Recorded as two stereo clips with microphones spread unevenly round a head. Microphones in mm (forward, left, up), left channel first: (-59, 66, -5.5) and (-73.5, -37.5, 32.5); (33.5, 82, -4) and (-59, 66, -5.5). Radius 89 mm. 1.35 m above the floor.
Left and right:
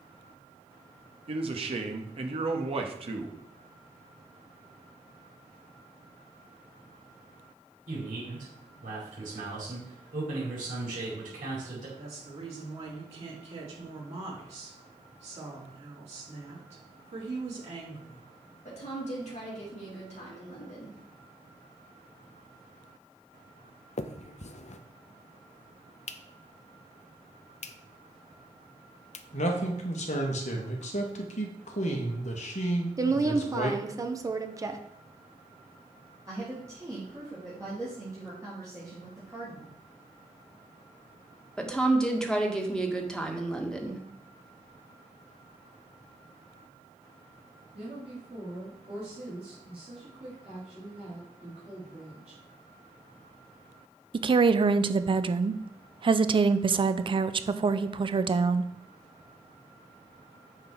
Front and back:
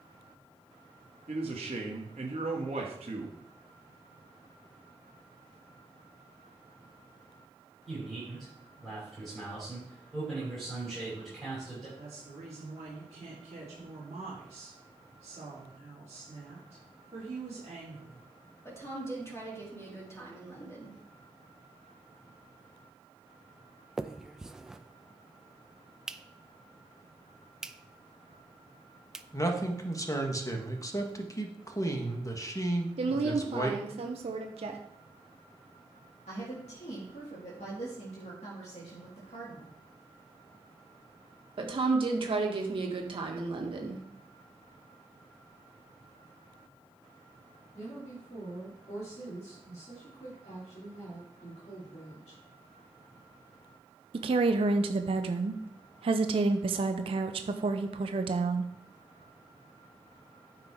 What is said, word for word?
It is a shame, and your own wife too. You needn't, laughed Miss Malison, opening her sunshade which cast a... That's the reason why you can't catch more mice, Solomon Owl snapped, for he was angry. But Tom did try to give me a good time in London. Nothing concerns him except to keep clean the sheen dimly of his implying white... some sort of jet. I have obtained proof of it by listening to her conversation with the Cardinal. But Tom did try to give me a good time in London. Never before or since has such a quick action had in Coldbridge. He carried her into the bedroom, hesitating beside the couch before he put her down.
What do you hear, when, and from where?
1.3 s a man speaking: 120° right, 1.4 m
7.9 s a man speaking: 80° right, 5 m
12.0 s a woman speaking: 115° right, 4 m
18.6 s a woman speaking: 70° left, 3 m
24.0 s a finger snap: 105° left, 0.6 m
29.3 s a man speaking: 65° left, 1.6 m
33.0 s a woman speaking: 165° right, 1.2 m
36.3 s a woman speaking: 25° right, 3 m
41.6 s a woman speaking: 160° left, 1.8 m
47.7 s a woman speaking: 40° right, 3 m
54.1 s a woman speaking: 145° right, 0.7 m